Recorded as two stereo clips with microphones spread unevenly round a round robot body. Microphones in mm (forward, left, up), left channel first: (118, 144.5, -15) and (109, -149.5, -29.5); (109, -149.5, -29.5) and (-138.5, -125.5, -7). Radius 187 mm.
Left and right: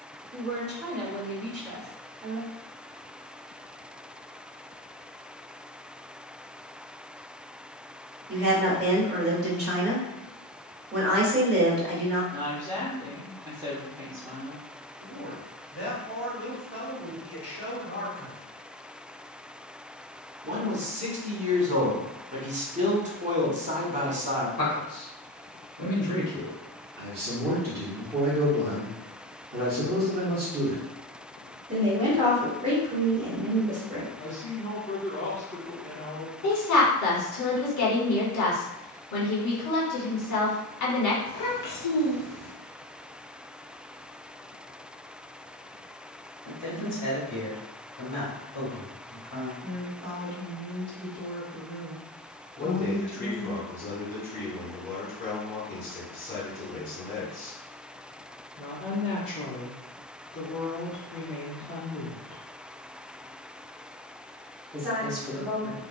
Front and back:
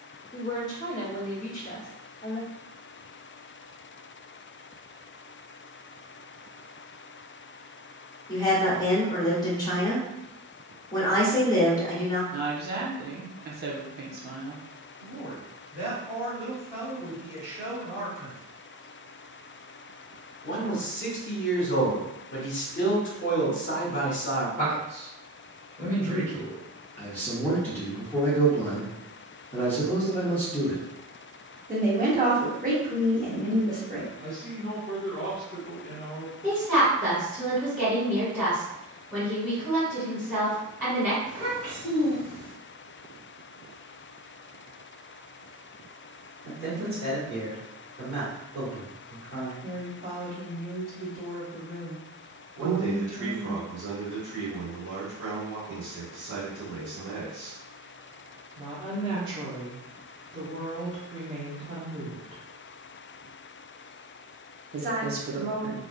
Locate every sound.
0.3 s a woman speaking: 65° right, 1.2 m
8.3 s a woman speaking: 65° right, 1.4 m
12.3 s a woman speaking: 160° right, 0.8 m
15.0 s a man speaking: 120° left, 1.4 m
20.4 s a man speaking: 30° right, 1.1 m
24.6 s a man speaking: 105° left, 1.3 m
27.0 s a man speaking: 75° right, 1.0 m
31.7 s a woman speaking: 135° right, 1.5 m
34.2 s a man speaking: 35° left, 1.0 m
36.4 s a woman speaking: 85° left, 1.5 m
41.2 s a child speaking: 80° left, 1.2 m
46.5 s a man speaking: 115° left, 1.9 m
49.6 s a woman speaking: 100° left, 1.4 m
52.6 s a man speaking: 145° left, 1.1 m
58.6 s a woman speaking: 125° left, 0.6 m
64.7 s a woman speaking: straight behind, 0.7 m